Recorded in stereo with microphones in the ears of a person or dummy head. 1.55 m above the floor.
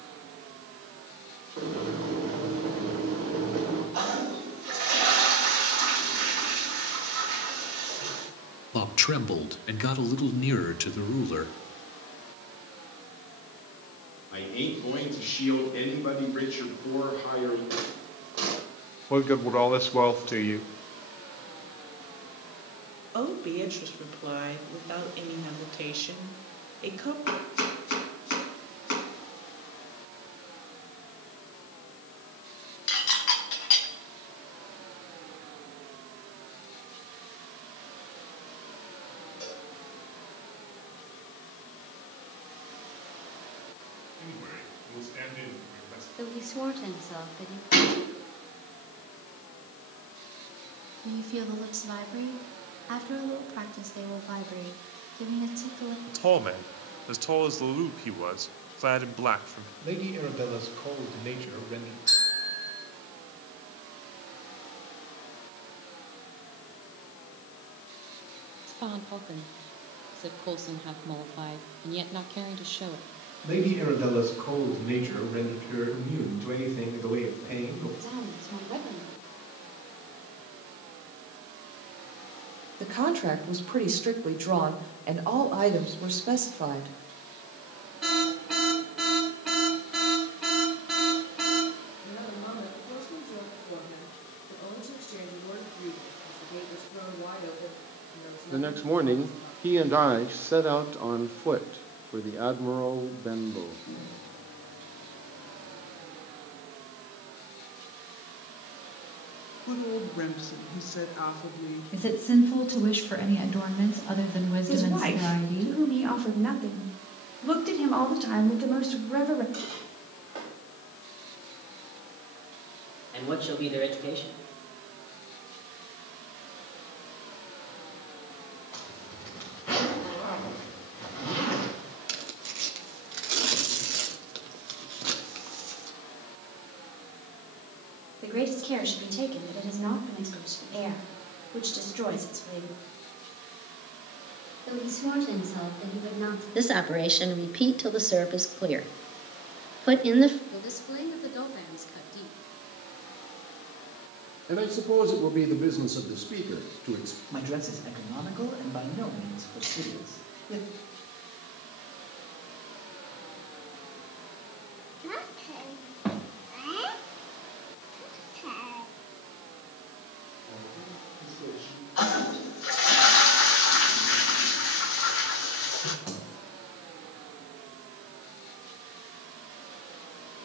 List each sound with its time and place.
1.6 s boiling: 50° right (ahead or behind), 3.5 m
3.9 s a toilet flushing: 50° right (ahead or behind), 3.5 m
8.7 s a man speaking: 65° left (ahead or behind), 0.6 m
14.3 s a man speaking: 80° left, 2 m
17.7 s footsteps: 55° right (ahead or behind), 3 m
19.1 s a man speaking: 10° left (ahead or behind), 0.6 m
23.1 s a woman speaking: 50° right (ahead or behind), 1.8 m
27.3 s chopping: 55° left (ahead or behind), 2.5 m
32.9 s dishes clattering: 55° left (ahead or behind), 1.1 m
39.4 s a cowbell: 30° left (ahead or behind), 2.5 m
44.2 s a man speaking: 10° right (ahead or behind), 5.5 m
46.2 s a woman speaking: centre (ahead or behind), 1.1 m
47.7 s a thud: 45° left (ahead or behind), 4 m
51.0 s a woman speaking: 65° right (ahead or behind), 1.6 m
56.1 s a man speaking: 85° right, 0.6 m
59.8 s a man speaking: 30° right (ahead or behind), 1.9 m
62.1 s a bell: 25° right (ahead or behind), 5.5 m
68.7 s a woman speaking: 30° right (ahead or behind), 1.0 m
73.4 s a man speaking: 20° right (ahead or behind), 6 m
78.0 s a woman speaking: 40° right (ahead or behind), 2.5 m
82.8 s a woman speaking: 45° right (ahead or behind), 1.2 m
88.0 s an alarm: 5° right (ahead or behind), 3 m
92.0 s a woman speaking: 45° left (ahead or behind), 1.7 m
98.5 s a man speaking: 15° right (ahead or behind), 0.5 m
103.9 s a microwave: 40° left (ahead or behind), 1.8 m
109.7 s a woman speaking: 75° left (ahead or behind), 1.1 m
111.9 s a woman speaking: 15° left (ahead or behind), 1.9 m
114.7 s a woman speaking: 5° right (ahead or behind), 2 m
119.5 s dishes clattering: 40° right (ahead or behind), 5.5 m
123.1 s a man speaking: 5° left (ahead or behind), 5 m
128.7 s a zipper: 10° left (ahead or behind), 4 m
132.1 s tearing paper: 70° right (ahead or behind), 1.0 m
138.2 s a woman speaking: 30° right (ahead or behind), 2.5 m
144.7 s a woman speaking: 50° right (ahead or behind), 4.5 m
146.6 s a woman speaking: 5° right (ahead or behind), 1.0 m
150.5 s a woman speaking: 60° left (ahead or behind), 1.1 m
154.5 s a man speaking: 55° right (ahead or behind), 1.0 m
157.3 s a man speaking: 25° right (ahead or behind), 2 m
159.6 s a camera shutter: 35° right (ahead or behind), 2 m
165.0 s a child speaking: 5° right (ahead or behind), 0.8 m
170.4 s a man speaking: 40° right (ahead or behind), 3 m
172.0 s a toilet flushing: 65° left (ahead or behind), 1.1 m
176.1 s a dropped coin: 10° right (ahead or behind), 4 m